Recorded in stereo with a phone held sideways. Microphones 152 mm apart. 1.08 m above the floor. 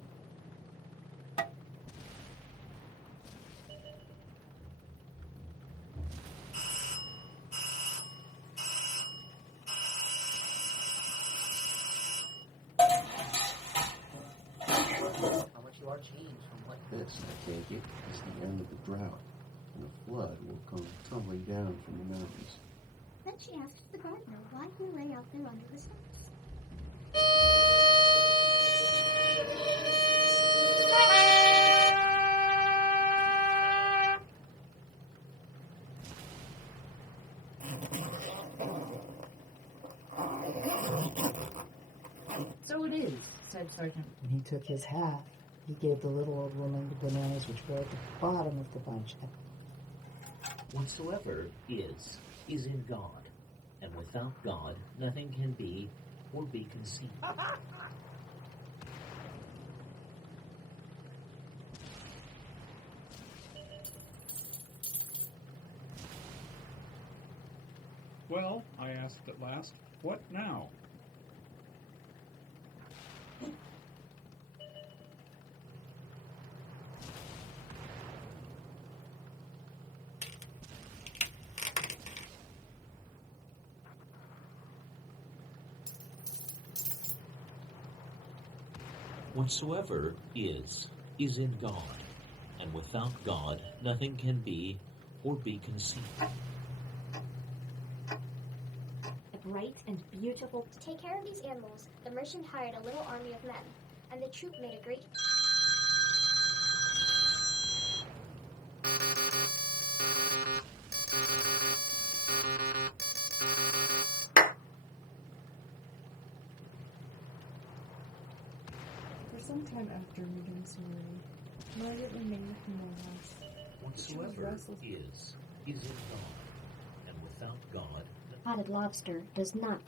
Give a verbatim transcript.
Change from what this, I take it, is the end of the drought, and a flood will come tumbling down from the mountains. Then she asks the gardener why he lay out there under the steps. So it is, said Sergeant. And he took his hat. He gave the little old woman the bananas which were at the bottom of the bunch. Whatsoever is, is in God, and without God, nothing can be or be conceived. Well, I asked at last, what now? Whatsoever is, is in God, and without God, nothing can be or be conceived. A bright and beautiful... To take care of these animals, the merchant hired a little army of men, and the troop made a great... Sometime after meeting Mary, Margaret remained with no house. Whatsoever is, is in God, and without God... Potted lobster does not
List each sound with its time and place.
1.4 s tapping: 35° left (ahead or behind), 0.9 m
4.6 s running footsteps: 20° left (ahead or behind), 1.1 m; by 6.4 s 15° right (ahead or behind), 1.2 m
6.5 s a doorbell: 50° left (ahead or behind), 1.7 m
12.8 s dishes clattering: 40° left (ahead or behind), 1.5 m
15.5 s a man speaking: 30° right (ahead or behind), 1.0 m
16.9 s a man speaking: 30° right (ahead or behind), 1.3 m
23.2 s a woman speaking: 70° left (ahead or behind), 0.7 m
25.8 s running footsteps: 20° left (ahead or behind), 1.6 m; by 28.1 s 25° left (ahead or behind), 1.2 m
27.1 s a violin: 30° left (ahead or behind), 1.0 m
30.9 s a trumpet: 5° left (ahead or behind), 1.6 m
37.6 s a zipper: 55° right (ahead or behind), 0.6 m
42.6 s a woman speaking: 10° left (ahead or behind), 1.5 m
44.2 s a woman speaking: 50° left (ahead or behind), 1.1 m
49.4 s a dropped coin: 55° left (ahead or behind), 1.6 m
50.7 s a man speaking: 60° left (ahead or behind), 1.1 m
57.2 s laughter: 20° right (ahead or behind), 0.5 m
63.8 s a dropped coin: 35° left (ahead or behind), 1.9 m
68.3 s a man speaking: 60° left (ahead or behind), 0.7 m
73.4 s a whoosh: 35° left (ahead or behind), 0.8 m
80.2 s a crack: 50° left (ahead or behind), 0.8 m
85.9 s a dropped coin: 10° right (ahead or behind), 1.8 m
89.3 s a man speaking: 40° right (ahead or behind), 0.6 m
96.2 s ticking: 20° left (ahead or behind), 1.2 m
99.3 s a woman speaking: 40° left (ahead or behind), 0.8 m
100.7 s a woman speaking: 5° left (ahead or behind), 1.4 m
105.1 s a phone ringing: 45° left (ahead or behind), 0.8 m
108.8 s an alarm: 80° right, 0.5 m
114.4 s a clap: 60° left (ahead or behind), 0.8 m
119.3 s a woman speaking: 55° left (ahead or behind), 0.8 m
123.8 s a man speaking: 75° right (ahead or behind), 0.7 m
128.4 s a woman speaking: 50° left (ahead or behind), 1.0 m